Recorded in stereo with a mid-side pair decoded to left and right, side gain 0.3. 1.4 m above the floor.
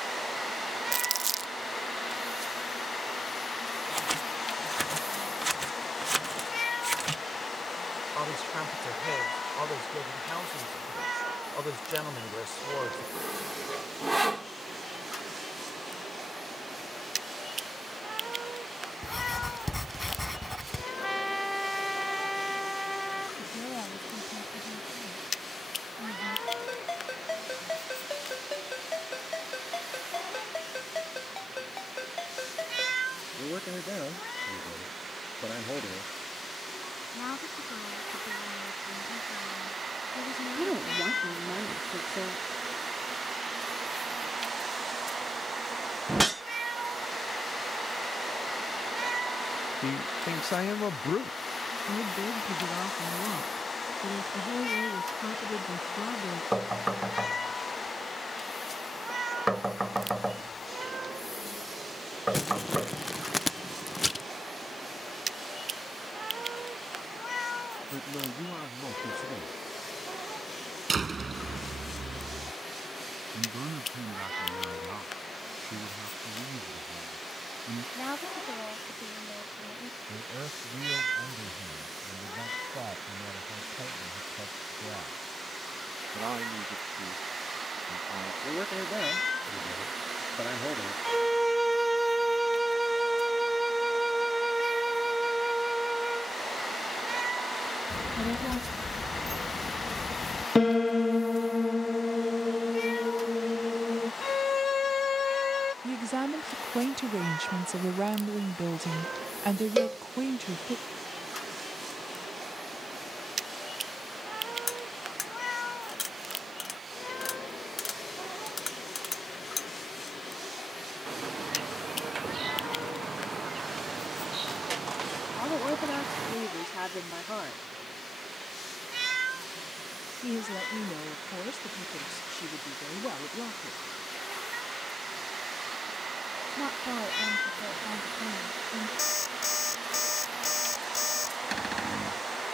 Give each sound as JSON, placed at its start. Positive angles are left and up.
{"t": 0.9, "sound": "crumpling", "azimuth_deg": -50}
{"t": 3.9, "sound": "scissors", "azimuth_deg": -15}
{"t": 8.2, "sound": "a woman speaking", "azimuth_deg": 20}
{"t": 13.2, "sound": "sawing", "azimuth_deg": -20}
{"t": 19.0, "sound": "writing", "azimuth_deg": 15}
{"t": 21.0, "sound": "a trumpet", "azimuth_deg": 0}
{"t": 23.4, "sound": "a woman speaking", "azimuth_deg": 40}
{"t": 26.5, "sound": "a ringtone", "azimuth_deg": 25}
{"t": 33.4, "sound": "a man speaking", "azimuth_deg": 15}
{"t": 37.1, "sound": "a woman speaking", "azimuth_deg": 65}
{"t": 40.5, "sound": "a woman speaking", "azimuth_deg": -15}
{"t": 46.1, "sound": "a whoosh", "azimuth_deg": -20}
{"t": 49.8, "sound": "a man speaking", "azimuth_deg": 65}
{"t": 51.9, "sound": "a woman speaking", "azimuth_deg": 50}
{"t": 56.5, "sound": "knocking", "azimuth_deg": -10}
{"t": 62.3, "sound": "crumpling", "azimuth_deg": 20}
{"t": 67.9, "sound": "a man speaking", "azimuth_deg": 10}
{"t": 70.9, "sound": "a door slam", "azimuth_deg": -50}
{"t": 73.3, "sound": "a man speaking", "azimuth_deg": -55}
{"t": 78.0, "sound": "a woman speaking", "azimuth_deg": 20}
{"t": 80.1, "sound": "a man speaking", "azimuth_deg": -45}
{"t": 86.1, "sound": "a man speaking", "azimuth_deg": -65}
{"t": 88.4, "sound": "a man speaking", "azimuth_deg": 0}
{"t": 91.0, "sound": "a violin", "azimuth_deg": -15}
{"t": 97.9, "sound": "a child speaking", "azimuth_deg": 45}
{"t": 100.5, "sound": "a piano", "azimuth_deg": 30}
{"t": 104.2, "sound": "a violin", "azimuth_deg": 60}
{"t": 105.8, "sound": "a woman speaking", "azimuth_deg": -35}
{"t": 109.8, "sound": "a cowbell", "azimuth_deg": -10}
{"t": 114.7, "sound": "cutlery clinking", "azimuth_deg": 45}
{"t": 121.0, "sound": "a bird", "azimuth_deg": -55}
{"t": 125.4, "sound": "a woman speaking", "azimuth_deg": 20}
{"t": 130.2, "sound": "a woman speaking", "azimuth_deg": 30}
{"t": 136.6, "sound": "a woman speaking", "azimuth_deg": -30}
{"t": 139.0, "sound": "an alarm clock", "azimuth_deg": 35}
{"t": 141.5, "sound": "a cupboard door", "azimuth_deg": -35}